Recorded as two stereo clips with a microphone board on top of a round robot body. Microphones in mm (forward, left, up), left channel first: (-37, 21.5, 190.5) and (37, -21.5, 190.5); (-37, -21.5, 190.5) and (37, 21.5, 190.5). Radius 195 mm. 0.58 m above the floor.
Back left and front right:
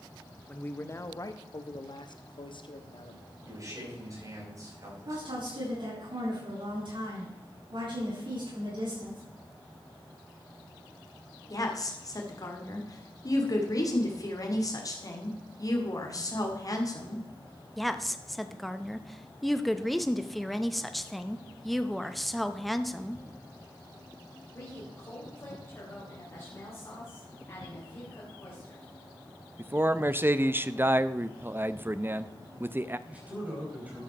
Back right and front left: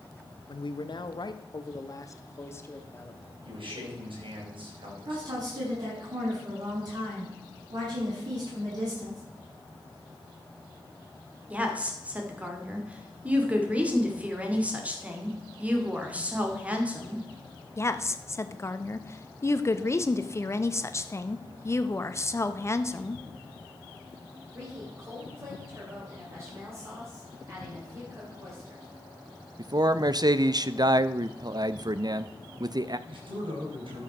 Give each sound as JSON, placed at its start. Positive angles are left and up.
{"t": 0.5, "sound": "a man speaking", "azimuth_deg": -145, "distance_m": 1.2}
{"t": 3.5, "sound": "a man speaking", "azimuth_deg": 15, "distance_m": 5.5}
{"t": 5.0, "sound": "a woman speaking", "azimuth_deg": -10, "distance_m": 7.5}
{"t": 11.5, "sound": "a woman speaking", "azimuth_deg": 105, "distance_m": 2.5}
{"t": 17.8, "sound": "a woman speaking", "azimuth_deg": -120, "distance_m": 1.1}
{"t": 24.5, "sound": "a woman speaking", "azimuth_deg": 90, "distance_m": 3.5}
{"t": 29.6, "sound": "a man speaking", "azimuth_deg": 25, "distance_m": 0.7}
{"t": 33.1, "sound": "a man speaking", "azimuth_deg": 45, "distance_m": 4.5}